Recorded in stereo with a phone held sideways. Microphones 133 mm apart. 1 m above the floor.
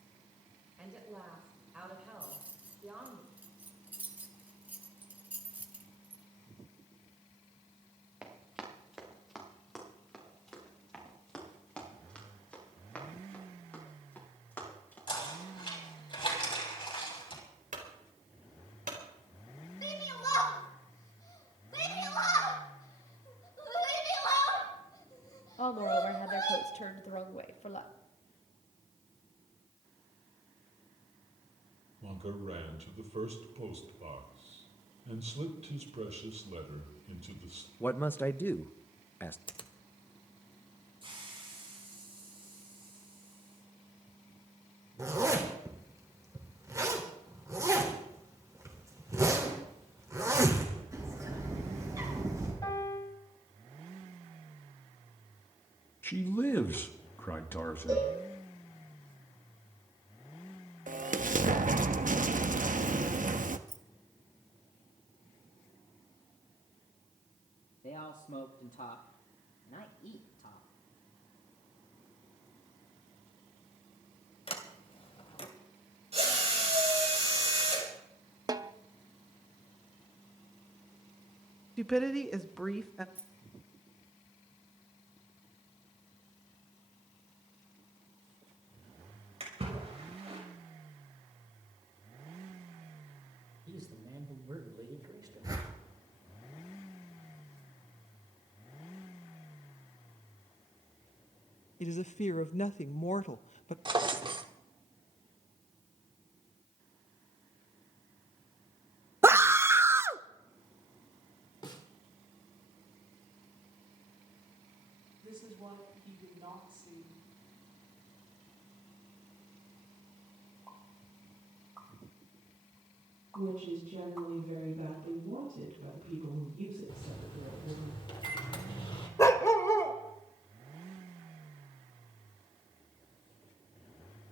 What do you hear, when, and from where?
0.8 s a woman speaking: 10° right (ahead or behind), 4.5 m
2.2 s keys jangling: 10° right (ahead or behind), 1.5 m
8.2 s running footsteps: 10° right (ahead or behind), 4.5 m; by 15.0 s 15° left (ahead or behind), 12 m
15.1 s knocking: 40° left (ahead or behind), 6 m
17.7 s a clunk: 75° right (ahead or behind), 4.5 m
19.8 s a shout: 30° left (ahead or behind), 6 m
25.6 s a woman speaking: 60° left (ahead or behind), 1.6 m
32.0 s a man speaking: 55° right (ahead or behind), 3.5 m
37.8 s a man speaking: 15° left (ahead or behind), 0.7 m
39.5 s a finger snap: 40° left (ahead or behind), 1.2 m
41.0 s a hiss: 40° right (ahead or behind), 9.5 m
45.0 s a zipper: 25° right (ahead or behind), 3.5 m
50.9 s a bird: 25° right (ahead or behind), 9 m
52.6 s a piano: 30° left (ahead or behind), 5.5 m
56.0 s a man speaking: 15° left (ahead or behind), 1.7 m
57.9 s a cowbell: 35° right (ahead or behind), 8.5 m
60.9 s an explosion: 85° right, 0.9 m
63.7 s keys jangling: 30° left (ahead or behind), 1.1 m
67.8 s a man speaking: 70° left (ahead or behind), 1.8 m
74.5 s a sliding door: 45° left (ahead or behind), 2.5 m
76.1 s a drill: 50° right (ahead or behind), 5.5 m
78.5 s a snare drum: 30° right (ahead or behind), 0.7 m
81.8 s a woman speaking: 5° left (ahead or behind), 0.9 m
83.2 s keys jangling: 15° left (ahead or behind), 2 m
89.4 s a splash: 50° right (ahead or behind), 6.5 m
93.7 s a man speaking: 30° right (ahead or behind), 4.5 m
95.4 s a whoosh: 30° right (ahead or behind), 4 m
101.8 s a woman speaking: 65° left (ahead or behind), 0.6 m
103.8 s a drawer: 40° right (ahead or behind), 1.3 m
109.2 s a scream: 20° right (ahead or behind), 0.6 m
111.6 s a snare drum: 35° left (ahead or behind), 2 m
115.2 s a woman speaking: 40° right (ahead or behind), 7.5 m
120.7 s a pop: centre (ahead or behind), 4.5 m
123.3 s a woman speaking: 85° right, 8.5 m
126.9 s a microwave: 40° left (ahead or behind), 3 m
129.2 s a dog barking: 20° left (ahead or behind), 1.5 m